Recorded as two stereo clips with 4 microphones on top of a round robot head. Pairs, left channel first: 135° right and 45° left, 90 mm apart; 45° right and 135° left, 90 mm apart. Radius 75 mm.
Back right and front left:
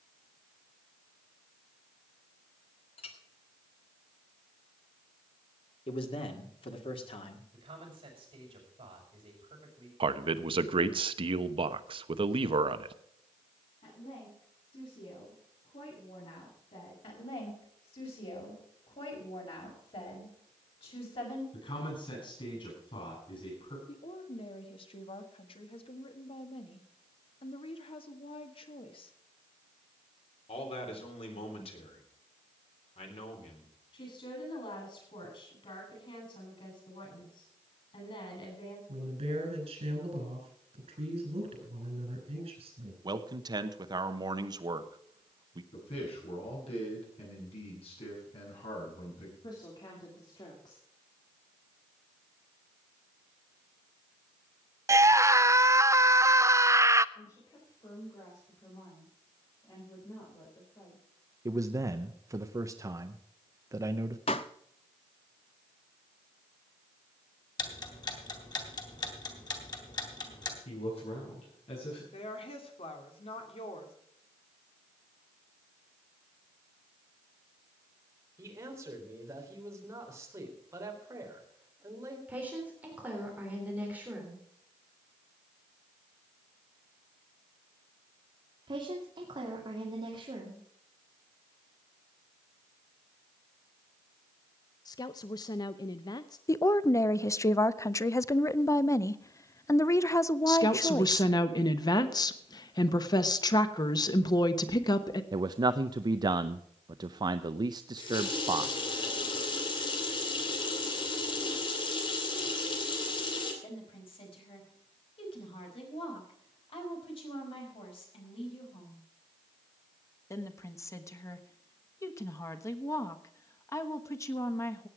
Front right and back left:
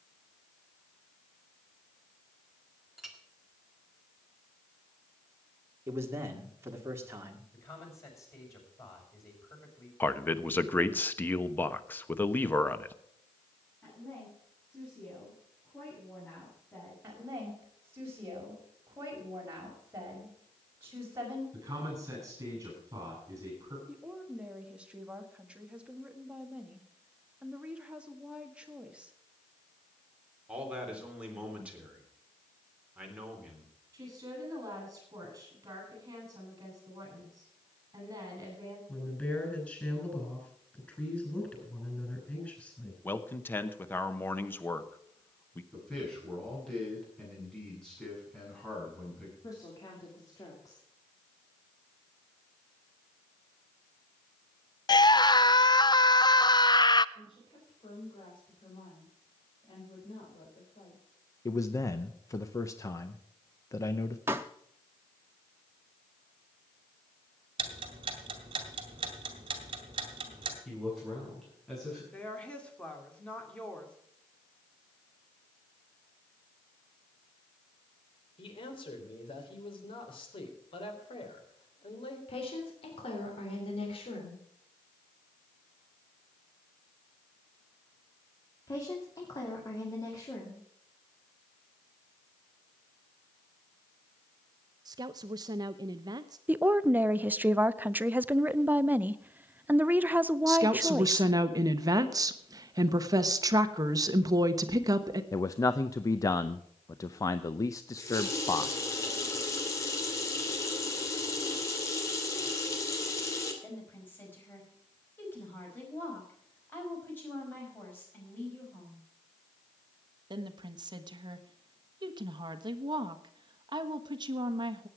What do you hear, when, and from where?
3.0 s a clink: 135° right, 1.8 m
5.9 s a man speaking: 160° right, 2.0 m
7.5 s a man speaking: 15° left, 6 m
10.0 s a man speaking: 25° left, 1.0 m
13.8 s a woman speaking: 120° right, 8.5 m
17.0 s a woman speaking: 160° right, 5 m
21.5 s a man speaking: 165° right, 8.5 m
23.9 s a woman speaking: 145° right, 2 m
30.5 s a man speaking: 145° right, 3.5 m
33.9 s a woman speaking: 165° right, 8.5 m
38.9 s a woman speaking: 30° left, 6.5 m
43.0 s a man speaking: 20° left, 1.3 m
45.7 s a man speaking: 130° right, 8.5 m
49.4 s a woman speaking: 95° right, 3 m
54.9 s a scream: 10° right, 0.6 m
57.1 s a woman speaking: 85° right, 5.5 m
61.5 s a man speaking: straight ahead, 0.9 m
64.3 s a pop: 160° right, 0.5 m
67.6 s ticking: 175° left, 2 m
70.7 s a man speaking: 130° right, 8 m
72.1 s a woman speaking: 120° right, 2.5 m
78.4 s a man speaking: 15° right, 3 m
82.3 s a woman speaking: 30° right, 3.5 m
88.7 s a woman speaking: 5° left, 2.5 m
94.8 s a woman speaking: straight behind, 0.6 m
96.5 s a woman speaking: 165° right, 0.6 m
100.5 s a woman speaking: 175° right, 1.1 m
105.3 s a man speaking: 5° left, 0.6 m
108.0 s a running tap: 100° right, 2.5 m
113.6 s a woman speaking: 115° right, 5 m
120.3 s a woman speaking: 170° left, 1.4 m